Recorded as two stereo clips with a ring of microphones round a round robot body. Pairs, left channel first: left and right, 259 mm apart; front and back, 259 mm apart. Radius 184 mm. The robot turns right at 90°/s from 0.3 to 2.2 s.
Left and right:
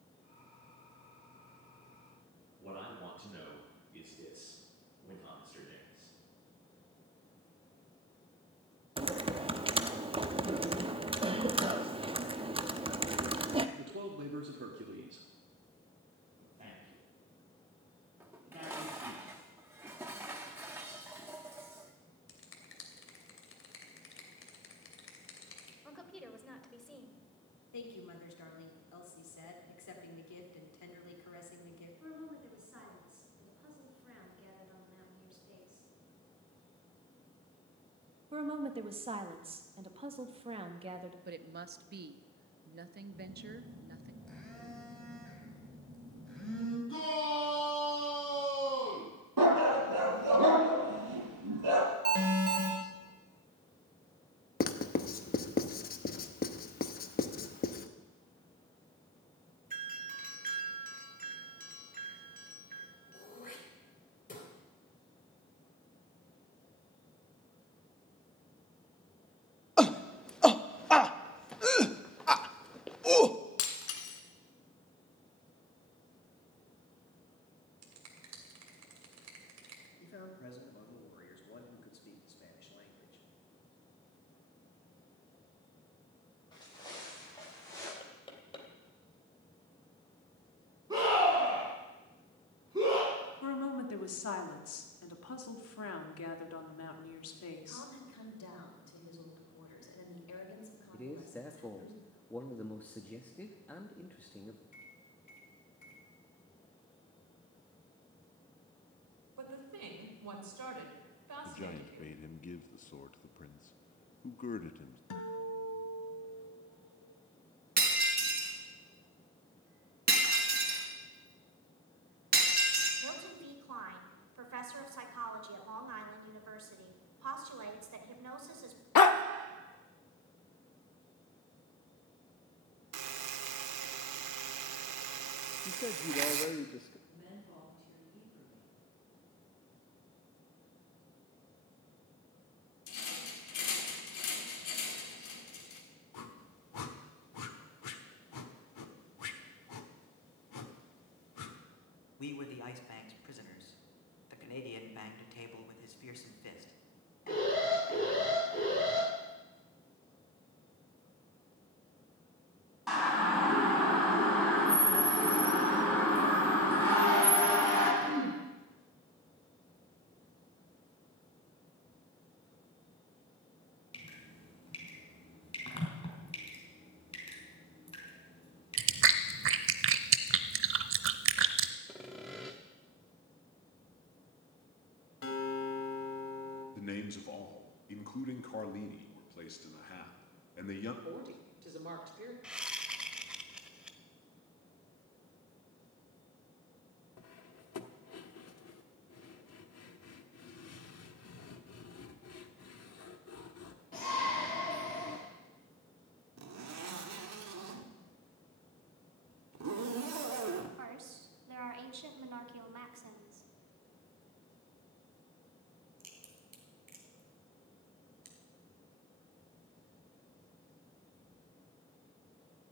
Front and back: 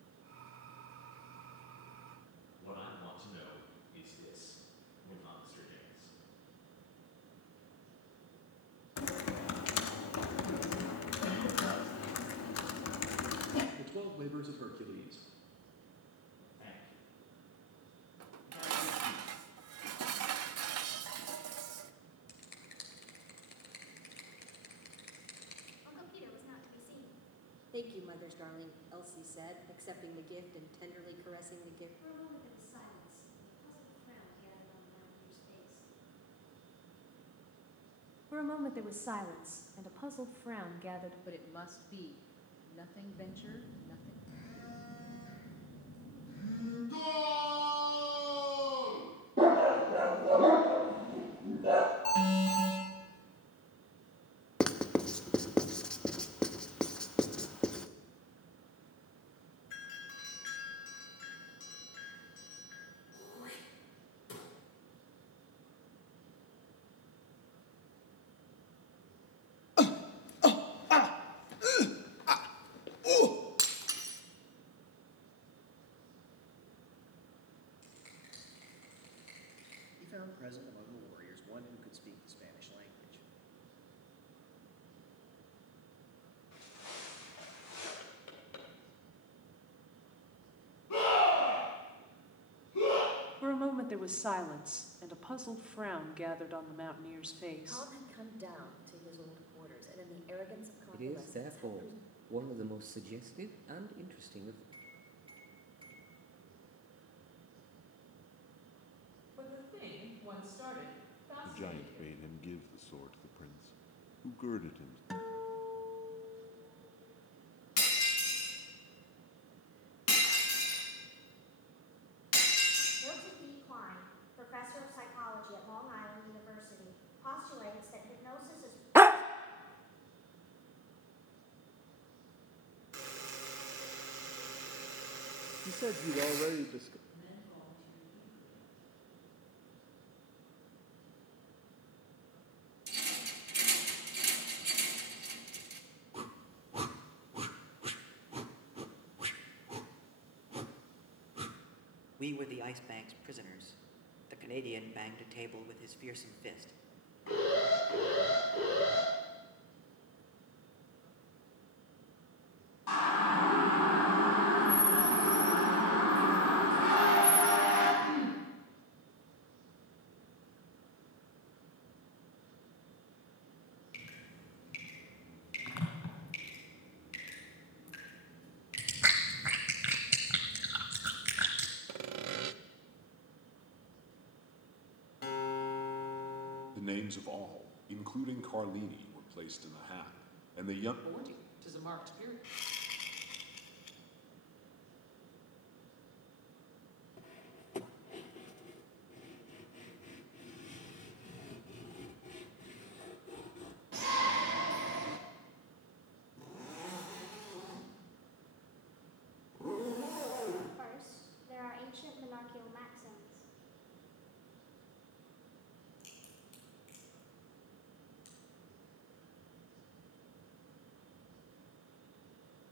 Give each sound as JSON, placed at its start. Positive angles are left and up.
{"t": 2.6, "sound": "a man speaking", "azimuth_deg": 5, "distance_m": 9.5}
{"t": 9.0, "sound": "typing on a keyboard", "azimuth_deg": -20, "distance_m": 1.0}
{"t": 13.8, "sound": "a man speaking", "azimuth_deg": -130, "distance_m": 1.3}
{"t": 16.4, "sound": "a man speaking", "azimuth_deg": -25, "distance_m": 6.5}
{"t": 18.2, "sound": "dishes clattering", "azimuth_deg": -170, "distance_m": 0.5}
{"t": 22.3, "sound": "a finger snap", "azimuth_deg": 50, "distance_m": 2.5}
{"t": 25.8, "sound": "a woman speaking", "azimuth_deg": 0, "distance_m": 3.0}
{"t": 27.7, "sound": "a woman speaking", "azimuth_deg": 105, "distance_m": 2.0}
{"t": 32.0, "sound": "a woman speaking", "azimuth_deg": -5, "distance_m": 8.5}
{"t": 38.3, "sound": "a woman speaking", "azimuth_deg": -110, "distance_m": 1.0}
{"t": 41.2, "sound": "a woman speaking", "azimuth_deg": -75, "distance_m": 0.8}
{"t": 43.1, "sound": "a phone buzzing", "azimuth_deg": 0, "distance_m": 4.5}
{"t": 46.9, "sound": "a shout", "azimuth_deg": 20, "distance_m": 7.5}
{"t": 49.4, "sound": "a dog barking", "azimuth_deg": -110, "distance_m": 4.0}
{"t": 52.0, "sound": "an alarm", "azimuth_deg": -40, "distance_m": 3.5}
{"t": 54.6, "sound": "writing", "azimuth_deg": 85, "distance_m": 0.8}
{"t": 59.7, "sound": "a doorbell", "azimuth_deg": -35, "distance_m": 2.0}
{"t": 63.1, "sound": "throat clearing", "azimuth_deg": 35, "distance_m": 4.0}
{"t": 69.8, "sound": "a shout", "azimuth_deg": 5, "distance_m": 0.6}
{"t": 73.6, "sound": "breaking glass", "azimuth_deg": 105, "distance_m": 1.8}
{"t": 77.8, "sound": "a finger snap", "azimuth_deg": -70, "distance_m": 2.5}
{"t": 80.0, "sound": "a man speaking", "azimuth_deg": 140, "distance_m": 1.8}
{"t": 86.5, "sound": "footsteps", "azimuth_deg": 15, "distance_m": 9.0}
{"t": 88.0, "sound": "knocking", "azimuth_deg": 20, "distance_m": 3.0}
{"t": 90.9, "sound": "a scream", "azimuth_deg": -15, "distance_m": 7.0}
{"t": 93.4, "sound": "a woman speaking", "azimuth_deg": 95, "distance_m": 1.8}
{"t": 97.7, "sound": "a woman speaking", "azimuth_deg": 100, "distance_m": 3.5}
{"t": 100.9, "sound": "a man speaking", "azimuth_deg": 170, "distance_m": 0.7}
{"t": 104.7, "sound": "a microwave", "azimuth_deg": 110, "distance_m": 2.0}
{"t": 109.4, "sound": "a woman speaking", "azimuth_deg": -100, "distance_m": 3.0}
{"t": 111.5, "sound": "a man speaking", "azimuth_deg": 50, "distance_m": 0.6}
{"t": 115.1, "sound": "a guitar", "azimuth_deg": 90, "distance_m": 2.0}
{"t": 117.8, "sound": "breaking glass", "azimuth_deg": -35, "distance_m": 4.5}
{"t": 123.0, "sound": "a woman speaking", "azimuth_deg": -85, "distance_m": 2.5}
{"t": 128.9, "sound": "a dog barking", "azimuth_deg": 100, "distance_m": 0.7}
{"t": 132.9, "sound": "a buzzer", "azimuth_deg": -120, "distance_m": 0.6}
{"t": 135.7, "sound": "a man speaking", "azimuth_deg": 135, "distance_m": 0.5}
{"t": 137.1, "sound": "a woman speaking", "azimuth_deg": 25, "distance_m": 9.5}
{"t": 142.9, "sound": "a rattle", "azimuth_deg": 130, "distance_m": 2.0}
{"t": 146.1, "sound": "a whoosh", "azimuth_deg": 110, "distance_m": 1.2}
{"t": 152.2, "sound": "a man speaking", "azimuth_deg": 120, "distance_m": 1.7}
{"t": 157.3, "sound": "an alarm", "azimuth_deg": 35, "distance_m": 8.5}
{"t": 162.9, "sound": "a siren", "azimuth_deg": 0, "distance_m": 7.5}
{"t": 168.0, "sound": "throat clearing", "azimuth_deg": 30, "distance_m": 6.0}
{"t": 173.9, "sound": "dripping", "azimuth_deg": 20, "distance_m": 4.5}
{"t": 178.8, "sound": "chewing", "azimuth_deg": -100, "distance_m": 0.5}
{"t": 181.9, "sound": "sawing", "azimuth_deg": 180, "distance_m": 0.5}
{"t": 185.2, "sound": "a guitar", "azimuth_deg": 50, "distance_m": 2.5}
{"t": 186.8, "sound": "a man speaking", "azimuth_deg": 120, "distance_m": 1.4}
{"t": 191.0, "sound": "a woman speaking", "azimuth_deg": -150, "distance_m": 1.7}
{"t": 192.4, "sound": "a whoosh", "azimuth_deg": -5, "distance_m": 1.4}
{"t": 197.2, "sound": "cutlery clinking", "azimuth_deg": 65, "distance_m": 1.2}
{"t": 203.9, "sound": "a shout", "azimuth_deg": 145, "distance_m": 1.3}
{"t": 206.4, "sound": "a zipper", "azimuth_deg": -85, "distance_m": 1.6}
{"t": 210.8, "sound": "a woman speaking", "azimuth_deg": -95, "distance_m": 1.6}
{"t": 216.0, "sound": "a crack", "azimuth_deg": -35, "distance_m": 3.0}